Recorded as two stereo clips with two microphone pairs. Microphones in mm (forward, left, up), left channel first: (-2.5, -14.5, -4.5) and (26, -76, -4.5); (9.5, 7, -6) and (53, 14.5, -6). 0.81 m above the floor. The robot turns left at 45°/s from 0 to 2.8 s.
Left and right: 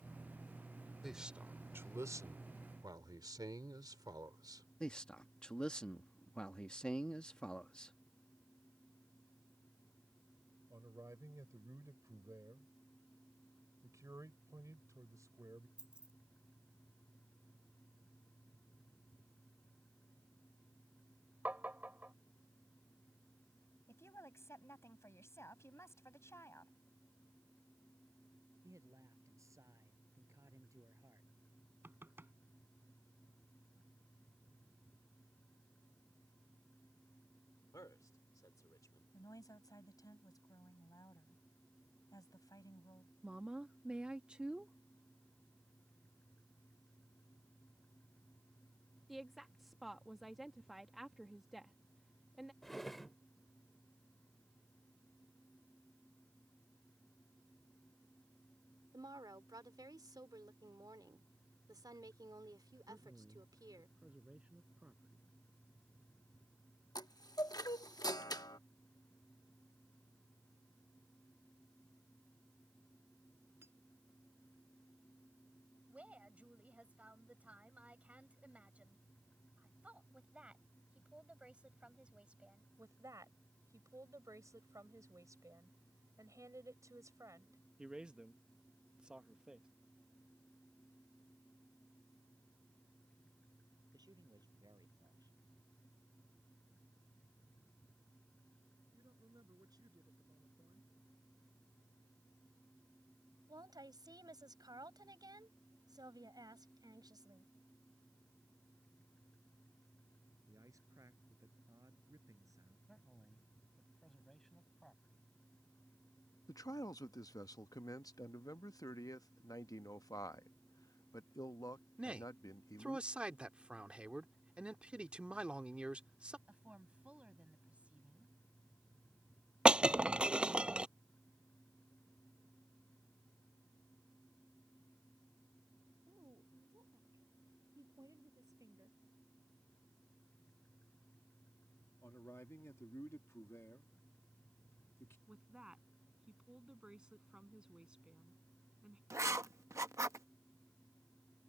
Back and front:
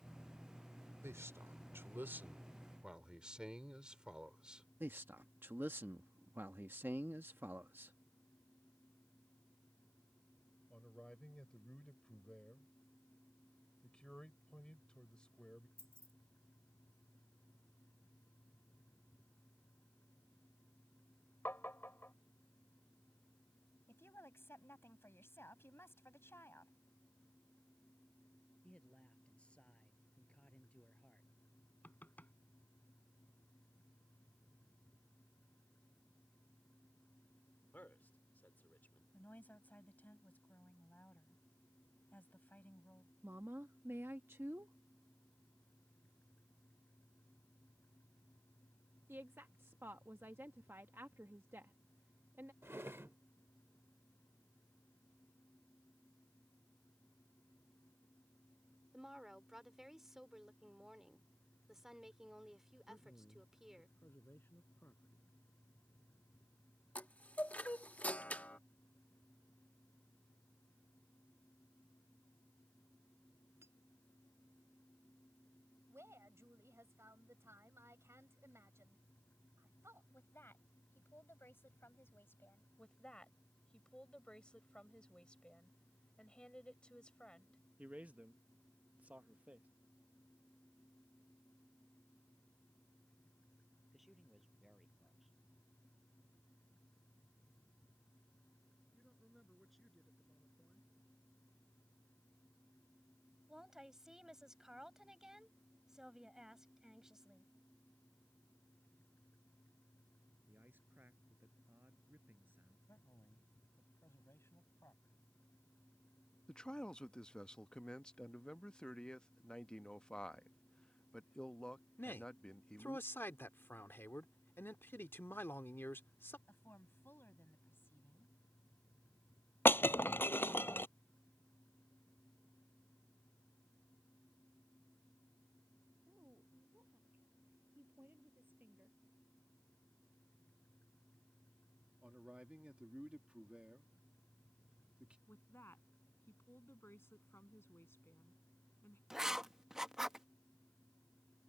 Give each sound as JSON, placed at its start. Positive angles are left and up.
{"t": 1.0, "sound": "a man speaking", "azimuth_deg": 20}
{"t": 4.8, "sound": "a man speaking", "azimuth_deg": 35}
{"t": 10.7, "sound": "a man speaking", "azimuth_deg": -100}
{"t": 15.8, "sound": "keys jangling", "azimuth_deg": 10}
{"t": 21.4, "sound": "tapping", "azimuth_deg": -130}
{"t": 23.9, "sound": "a woman speaking", "azimuth_deg": 165}
{"t": 28.6, "sound": "a man speaking", "azimuth_deg": -105}
{"t": 31.8, "sound": "knocking", "azimuth_deg": -120}
{"t": 37.7, "sound": "a man speaking", "azimuth_deg": 145}
{"t": 39.1, "sound": "a woman speaking", "azimuth_deg": 140}
{"t": 43.2, "sound": "a woman speaking", "azimuth_deg": 5}
{"t": 49.1, "sound": "a woman speaking", "azimuth_deg": 20}
{"t": 52.6, "sound": "a drawer", "azimuth_deg": 25}
{"t": 58.9, "sound": "a woman speaking", "azimuth_deg": -70}
{"t": 62.9, "sound": "a man speaking", "azimuth_deg": -135}
{"t": 67.0, "sound": "a chime", "azimuth_deg": 135}
{"t": 73.6, "sound": "a clink", "azimuth_deg": -10}
{"t": 75.9, "sound": "a woman speaking", "azimuth_deg": 5}
{"t": 80.1, "sound": "a woman speaking", "azimuth_deg": -135}
{"t": 82.8, "sound": "a woman speaking", "azimuth_deg": -100}
{"t": 87.8, "sound": "a man speaking", "azimuth_deg": -5}
{"t": 93.9, "sound": "a man speaking", "azimuth_deg": -75}
{"t": 98.9, "sound": "a woman speaking", "azimuth_deg": -80}
{"t": 103.5, "sound": "a woman speaking", "azimuth_deg": -65}
{"t": 110.5, "sound": "a man speaking", "azimuth_deg": -30}
{"t": 112.9, "sound": "a man speaking", "azimuth_deg": -160}
{"t": 116.5, "sound": "a man speaking", "azimuth_deg": 120}
{"t": 122.0, "sound": "a man speaking", "azimuth_deg": -135}
{"t": 126.5, "sound": "a woman speaking", "azimuth_deg": -135}
{"t": 129.7, "sound": "breaking glass", "azimuth_deg": -140}
{"t": 136.1, "sound": "a woman speaking", "azimuth_deg": -30}
{"t": 142.0, "sound": "a man speaking", "azimuth_deg": 70}
{"t": 145.3, "sound": "a woman speaking", "azimuth_deg": -140}
{"t": 149.1, "sound": "writing", "azimuth_deg": -65}